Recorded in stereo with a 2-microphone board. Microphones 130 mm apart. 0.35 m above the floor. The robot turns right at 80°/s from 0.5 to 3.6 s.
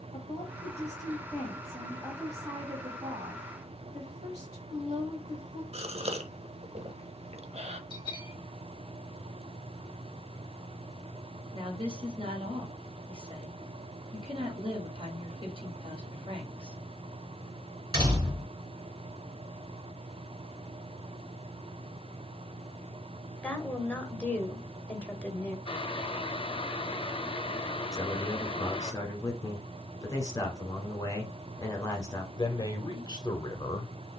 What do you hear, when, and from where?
0.1 s a woman speaking: 60° left, 1.8 m; by 5.6 s 55° right, 1.8 m
5.7 s a gasp: 50° right (ahead or behind), 0.7 m
7.9 s a bell: 35° left (ahead or behind), 0.9 m
11.5 s a woman speaking: 40° right (ahead or behind), 1.8 m
17.9 s a door slam: 40° right (ahead or behind), 4 m
23.4 s a woman speaking: 10° left (ahead or behind), 1.1 m
25.7 s boiling: 45° left (ahead or behind), 0.6 m
27.9 s a man speaking: 30° left (ahead or behind), 1.6 m
32.4 s a man speaking: 35° left (ahead or behind), 1.0 m